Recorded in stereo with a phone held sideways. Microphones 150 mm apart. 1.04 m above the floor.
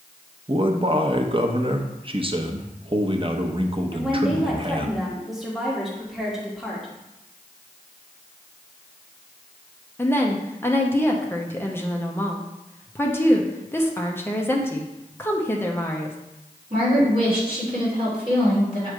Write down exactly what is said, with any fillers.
"Goodbye, Governor," she said, holding out a wrinkled and When trembling daylight threatened them, the survivors prepared to depart. And then an idea occurred to M. Gillenormand. "Pardieu, this armchair is empty. Come hither, Marius." Margaret wished she could have helped feeling that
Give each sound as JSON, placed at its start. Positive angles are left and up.
{"t": 0.5, "sound": "a man speaking", "side_deg": -35, "distance_m": 0.7}
{"t": 3.9, "sound": "a woman speaking", "side_deg": 0, "distance_m": 1.8}
{"t": 10.0, "sound": "a woman speaking", "side_deg": 15, "distance_m": 0.8}
{"t": 16.7, "sound": "a woman speaking", "side_deg": -40, "distance_m": 3.5}